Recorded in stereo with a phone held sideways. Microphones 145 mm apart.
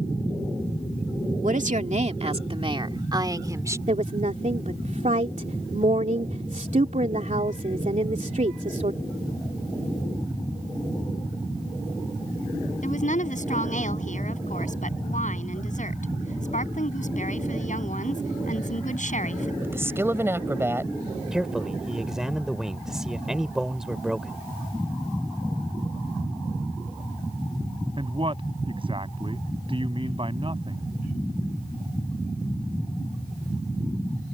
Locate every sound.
1.4 s a woman speaking: 60° right (ahead or behind); by 3.8 s 20° right (ahead or behind)
3.9 s a woman speaking: 55° right (ahead or behind)
12.8 s a woman speaking: 60° left (ahead or behind)
19.6 s a woman speaking: 15° right (ahead or behind)
21.3 s a man speaking: 5° right (ahead or behind)
28.0 s a man speaking: 35° right (ahead or behind)